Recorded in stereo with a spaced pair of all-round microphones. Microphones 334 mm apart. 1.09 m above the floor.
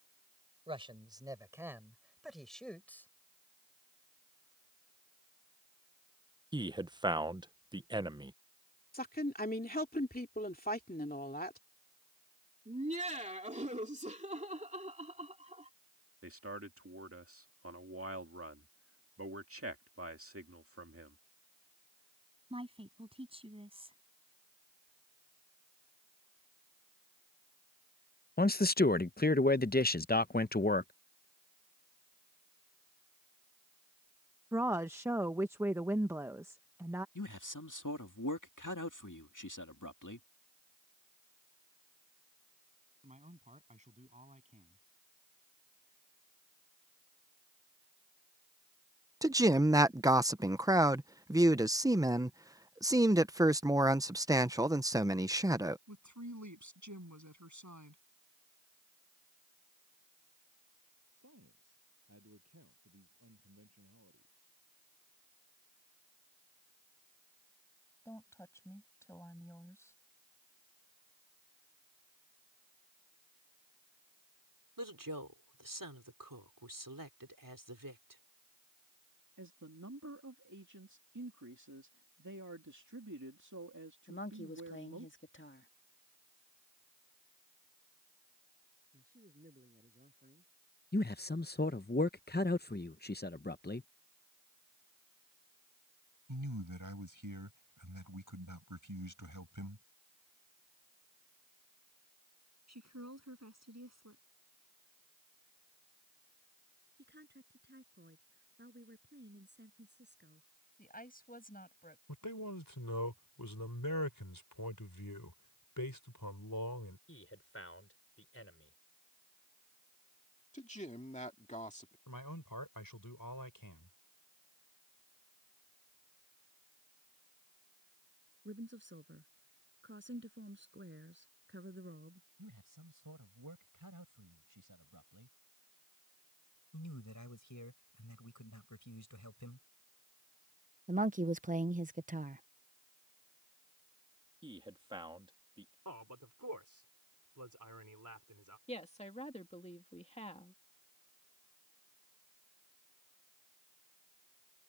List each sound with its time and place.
0.7 s a man speaking: 15° right (ahead or behind); by 3.1 s 5° left (ahead or behind)
6.5 s a man speaking: 15° right (ahead or behind)
8.9 s a woman speaking: 25° left (ahead or behind)
12.7 s laughter: 20° right (ahead or behind)
16.2 s a man speaking: 45° right (ahead or behind)
22.5 s a woman speaking: 15° right (ahead or behind)
28.4 s a man speaking: 30° left (ahead or behind)
34.5 s a woman speaking: 10° right (ahead or behind)
37.1 s a man speaking: 65° left (ahead or behind)
43.0 s a man speaking: 20° right (ahead or behind)
49.2 s a man speaking: 10° right (ahead or behind)
55.9 s a woman speaking: 60° right (ahead or behind)
61.1 s a man speaking: 50° right (ahead or behind)
68.0 s a woman speaking: 10° left (ahead or behind)
74.8 s a woman speaking: 80° right
79.4 s a man speaking: 60° right (ahead or behind)
84.1 s a woman speaking: 35° left (ahead or behind)
88.9 s a man speaking: 25° right (ahead or behind)
90.9 s a man speaking: 30° left (ahead or behind)
96.3 s a man speaking: 70° right (ahead or behind)
102.7 s a woman speaking: 55° right (ahead or behind)
107.0 s a woman speaking: 30° right (ahead or behind)
110.8 s a woman speaking: 25° left (ahead or behind)
112.1 s a man speaking: 85° left
117.1 s a man speaking: 45° left (ahead or behind)
120.5 s a man speaking: 20° left (ahead or behind)
122.1 s a man speaking: 80° left
128.4 s a woman speaking: 35° right (ahead or behind)
132.4 s a man speaking: 75° right (ahead or behind)
136.7 s a man speaking: 65° left (ahead or behind)
140.9 s a woman speaking: 25° right (ahead or behind)
144.4 s a man speaking: 15° right (ahead or behind)
145.8 s a man speaking: 65° right (ahead or behind)
148.7 s a woman speaking: 20° left (ahead or behind)